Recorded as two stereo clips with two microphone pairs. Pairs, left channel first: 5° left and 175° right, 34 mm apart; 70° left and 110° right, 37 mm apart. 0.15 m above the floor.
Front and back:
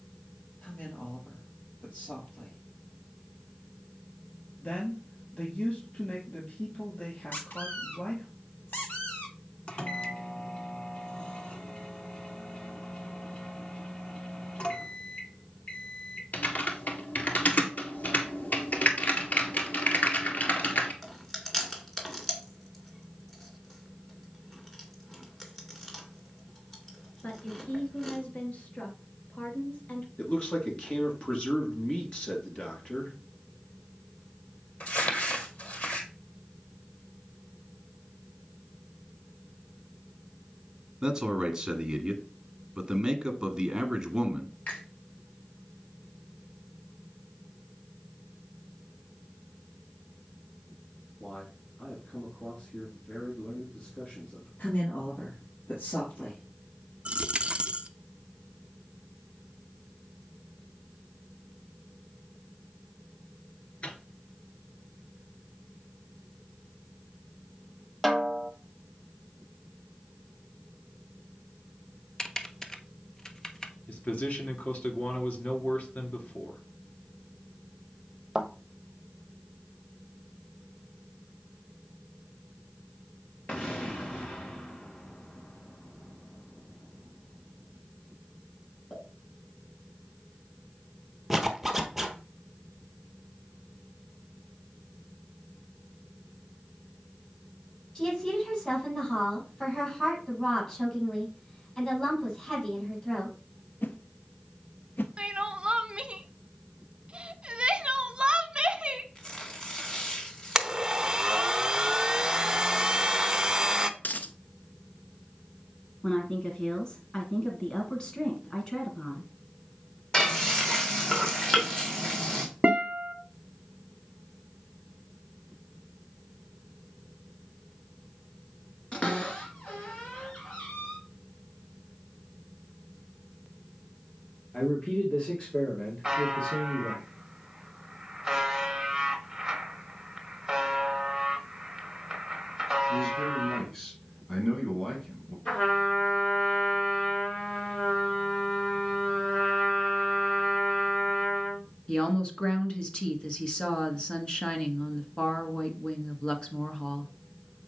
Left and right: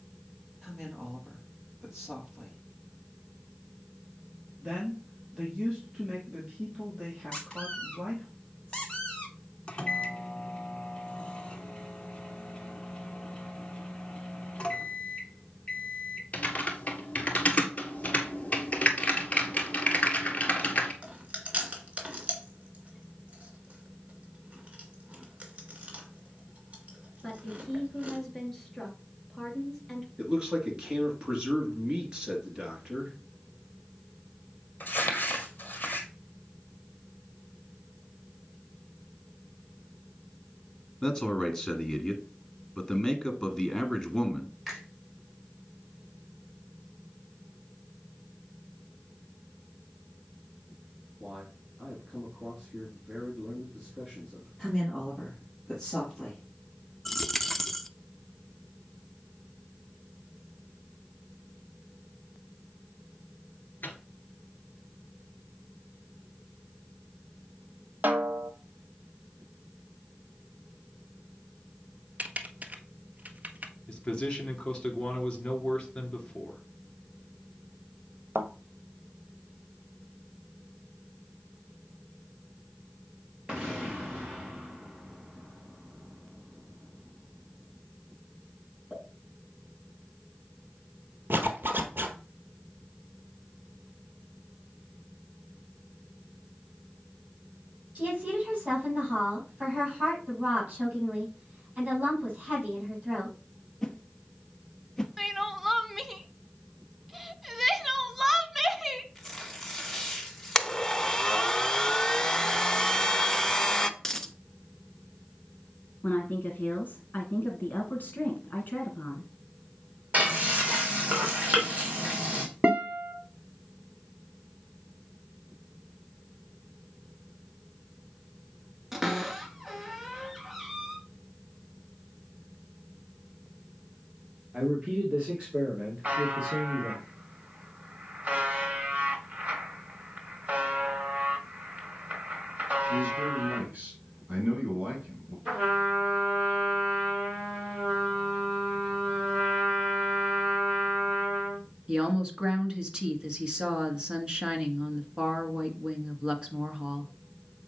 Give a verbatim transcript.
Come in, Oliver, but softly. Then they used to make the people they had caught right. But he who has been struck pardons and... It looks like a can of preserved meat, said the doctor. That's all right, said the idiot, but the makeup of the average woman... Why, I have come across here very learned discussions of... Come in, Oliver, but softly. His position in Costaguana was no worse than before. She had seated herself in the hall, for her heart throbbed chokingly, and a lump was heavy in her throat. They don't love me! They don't love me! When I think of hills, I think of the upward strength I tread upon. I repeated this experiment with the same event. He's very nice. I know you'll like him. He almost ground his teeth as he saw the sun shining on the far white wing of Luxmore Hall.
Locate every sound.
0.6 s a woman speaking: 30° right, 4.5 m
4.6 s a man speaking: 40° right, 3 m
7.3 s a squeak: 5° left, 1.9 m
9.7 s a microwave: 25° left, 1.3 m
16.3 s typing on a keyboard: 25° left, 1.4 m
21.0 s chewing: 70° right, 2 m
27.2 s a woman speaking: 15° right, 3 m
30.2 s a man speaking: 45° right, 3 m
34.8 s crumpling: 35° left, 1.8 m
41.0 s a man speaking: 130° left, 1.4 m
44.7 s a finger snap: 20° right, 4.5 m
51.2 s a man speaking: 40° right, 2.5 m
54.6 s a woman speaking: 20° right, 3.5 m
57.0 s a dropped coin: 145° left, 0.5 m
63.8 s a microwave: 50° left, 2 m
68.0 s a snare drum: 75° right, 1.1 m
72.2 s typing on a keyboard: 65° right, 0.9 m
73.9 s a man speaking: 5° left, 1.9 m
78.3 s a thud: 100° right, 1.2 m
83.5 s an explosion: 40° right, 3 m
88.9 s a pop: 65° right, 6 m
91.3 s a zipper: 90° right, 1.2 m
98.0 s a woman speaking: 65° right, 5.5 m
103.8 s a whoosh: 5° right, 0.9 m
105.2 s crying: 160° left, 0.7 m
109.2 s tearing paper: 5° right, 1.7 m
110.5 s a blender: 130° left, 0.7 m
114.0 s a dropped coin: 5° right, 0.7 m
116.0 s a woman speaking: 50° left, 2.0 m
120.1 s frying: 60° right, 3 m
122.6 s a guitar: 150° right, 1.2 m
128.9 s a cupboard door: 35° right, 2.5 m
134.5 s a man speaking: 55° right, 2.5 m
136.0 s a buzzer: 105° right, 1.5 m
142.9 s a man speaking: 65° right, 4.5 m
145.4 s a trumpet: 40° right, 6 m
151.9 s a woman speaking: 50° right, 1.7 m